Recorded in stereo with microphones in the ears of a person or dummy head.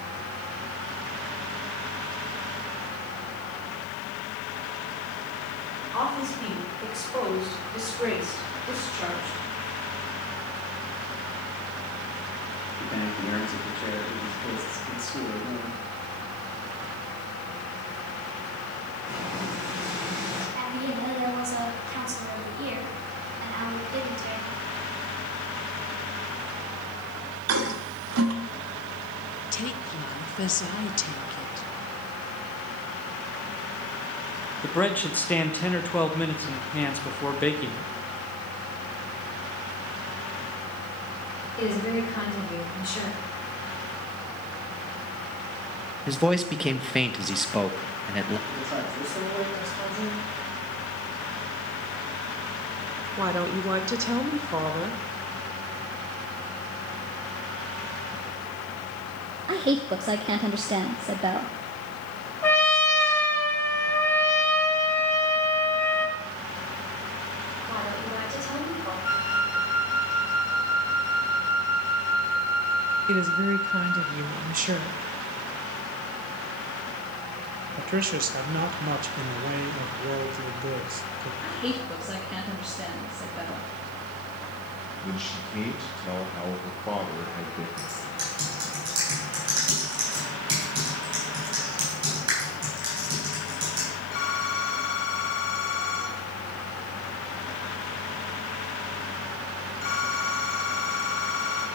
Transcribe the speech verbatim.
Off his feet, exposed, disgraced, discharged. Bang the nerves of the chair because it's, it's sore, no? And we know there was a counselor of the year, and I would give it to him. Take life as I take it. The bread should stand ten or twelve minutes in the pans before baking it. It is very kind of you, I'm sure. His voice became faint as he spoke, and it left. Why don't you like to tell me, Father? I hate books I can't understand, said Belle. Why don't you like to tell me, Father? It is very kind of you, I'm sure. Patricius have not much in the way of worldly goods. I hate books I can't understand, said Bella. Would she hate to tell how her father had been?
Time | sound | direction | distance
5.9 | a woman speaking | 5° left (ahead or behind) | 5.5 m
12.8 | a man speaking | 30° left (ahead or behind) | 2 m
19.1 | boiling | 10° right (ahead or behind) | 4 m
20.6 | a woman speaking | 45° right (ahead or behind) | 2 m
27.5 | a toilet flushing | 70° right (ahead or behind) | 0.9 m
29.5 | a woman speaking | 40° left (ahead or behind) | 0.7 m
34.6 | a man speaking | 10° left (ahead or behind) | 0.8 m
41.6 | a woman speaking | 25° left (ahead or behind) | 3.5 m
46.1 | a man speaking | 5° right (ahead or behind) | 0.8 m
48.5 | a man speaking | 10° right (ahead or behind) | 2.5 m
53.1 | a woman speaking | 20° right (ahead or behind) | 0.8 m
59.5 | a woman speaking | 25° right (ahead or behind) | 0.5 m
62.4 | a trumpet | 15° left (ahead or behind) | 1.1 m
67.7 | a woman speaking | 15° right (ahead or behind) | 5.5 m
69.0 | a flute | 10° right (ahead or behind) | 5 m
73.1 | a woman speaking | 35° right (ahead or behind) | 0.8 m
77.8 | a man speaking | 40° right (ahead or behind) | 0.7 m
81.4 | a woman speaking | 10° right (ahead or behind) | 1.5 m
85.0 | a man speaking | 5° left (ahead or behind) | 0.9 m
87.8 | typing on a keyboard | 20° right (ahead or behind) | 3 m
94.1 | a phone ringing | 50° left (ahead or behind) | 2.5 m